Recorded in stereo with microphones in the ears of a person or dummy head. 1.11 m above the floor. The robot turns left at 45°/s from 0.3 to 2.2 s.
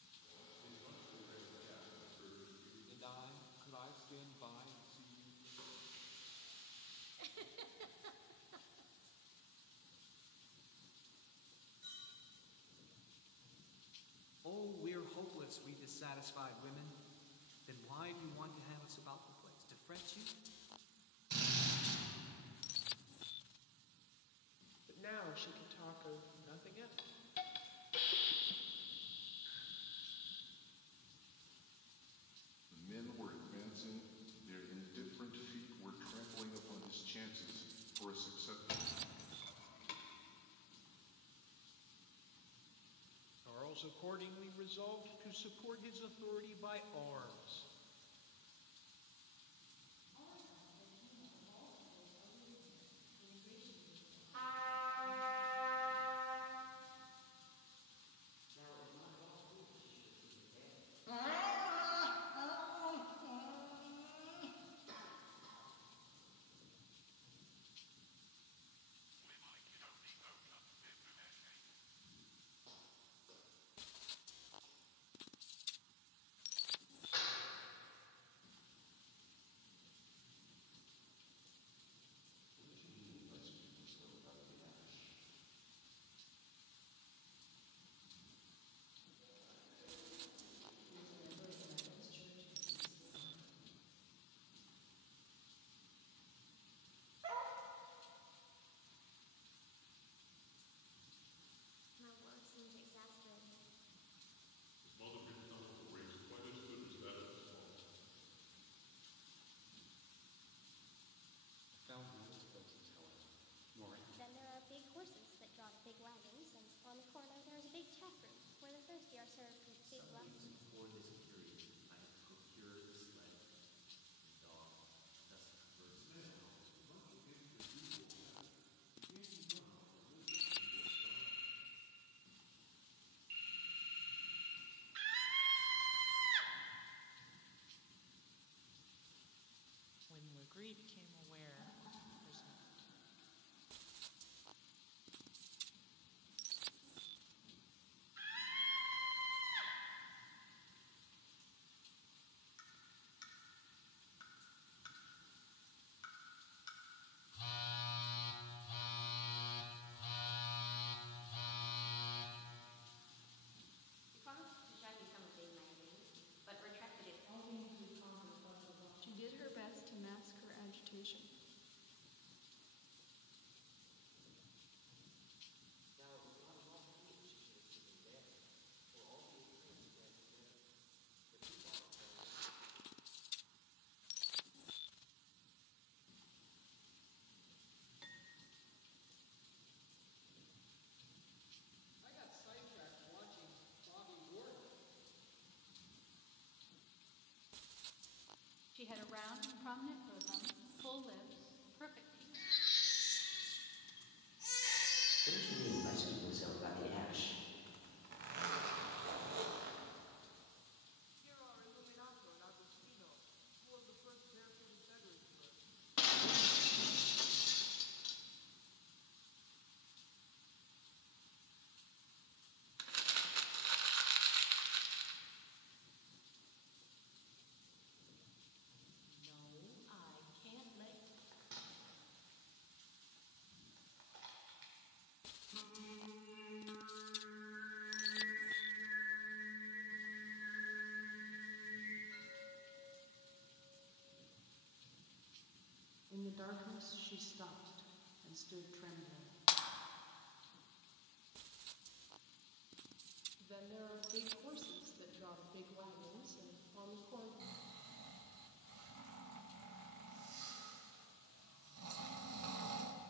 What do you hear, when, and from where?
0.6 s a man speaking: 130° right, 5.5 m; by 2.8 s 160° left, 5.5 m
2.9 s a man speaking: 30° left (ahead or behind), 0.8 m
5.4 s frying: 70° right (ahead or behind), 3.5 m
7.2 s a giggle: 80° right, 0.6 m
11.8 s a clink: 45° right (ahead or behind), 3.5 m
14.4 s a man speaking: 70° left (ahead or behind), 1.0 m
21.3 s a drill: 65° right (ahead or behind), 5 m
24.9 s a woman speaking: 45° left (ahead or behind), 1.1 m
27.0 s a hiss: 45° left (ahead or behind), 0.9 m
32.7 s a man speaking: 15° left (ahead or behind), 1.4 m
38.7 s a thud: 50° left (ahead or behind), 1.1 m
43.5 s a man speaking: 65° left (ahead or behind), 0.7 m
50.1 s a woman speaking: 55° left (ahead or behind), 3 m
54.3 s a trumpet: 75° right (ahead or behind), 3 m
58.5 s a man speaking: 65° left (ahead or behind), 3.5 m
61.1 s crying: 45° left (ahead or behind), 2 m
64.9 s a cough: 65° right (ahead or behind), 3.5 m
69.2 s whispering: 5° right (ahead or behind), 0.5 m
72.7 s footsteps: 30° right (ahead or behind), 1.6 m; by 74.8 s 25° left (ahead or behind), 2.5 m
77.1 s a door slam: 20° left (ahead or behind), 4 m
82.6 s a man speaking: 20° right (ahead or behind), 5.5 m
89.2 s chewing: 45° right (ahead or behind), 2 m
90.9 s a woman speaking: 45° left (ahead or behind), 4 m
97.2 s a dog barking: 25° right (ahead or behind), 0.8 m
102.0 s a woman speaking: 55° left (ahead or behind), 1.3 m
104.8 s a man speaking: 80° left, 4.5 m
111.7 s a man speaking: 25° right (ahead or behind), 2 m
114.1 s a woman speaking: 5° left (ahead or behind), 0.8 m
119.8 s a man speaking: 80° right, 1.7 m
125.9 s a man speaking: 70° left (ahead or behind), 3 m
130.3 s a phone ringing: 50° right (ahead or behind), 4.5 m
134.9 s a scream: 65° right (ahead or behind), 1.0 m
140.1 s a woman speaking: centre (ahead or behind), 0.6 m
141.6 s laughter: 30° left (ahead or behind), 4 m
148.2 s a scream: 15° right (ahead or behind), 3 m
152.6 s tapping: 20° left (ahead or behind), 1.5 m
157.3 s a phone buzzing: 45° left (ahead or behind), 1.5 m
164.1 s a woman speaking: 5° left (ahead or behind), 1.6 m
167.2 s a woman speaking: 35° right (ahead or behind), 2 m
169.0 s a woman speaking: 55° left (ahead or behind), 0.9 m
176.0 s a man speaking: 30° right (ahead or behind), 3 m
182.0 s a zipper: 40° right (ahead or behind), 0.6 m
188.0 s cutlery clinking: 5° right (ahead or behind), 0.7 m
192.0 s a woman speaking: 55° left (ahead or behind), 3 m
198.8 s a woman speaking: 5° left (ahead or behind), 1.2 m
202.3 s a baby crying: 20° left (ahead or behind), 2 m
205.3 s a man speaking: 50° left (ahead or behind), 4.5 m
207.7 s a zipper: 50° right (ahead or behind), 0.9 m
211.2 s a woman speaking: 65° left (ahead or behind), 1.1 m
216.0 s breaking glass: 75° left (ahead or behind), 1.0 m
222.8 s crumpling: 70° right (ahead or behind), 0.6 m
229.1 s a woman speaking: 60° left (ahead or behind), 1.8 m
231.1 s a bell: 55° right (ahead or behind), 1.2 m
235.5 s singing: 5° left (ahead or behind), 3 m
242.1 s a chime: 65° right (ahead or behind), 5.5 m
246.1 s a woman speaking: 20° right (ahead or behind), 1.2 m
249.5 s breaking glass: 30° left (ahead or behind), 0.6 m
253.4 s a woman speaking: 25° right (ahead or behind), 1.1 m
257.4 s snoring: 80° right, 0.8 m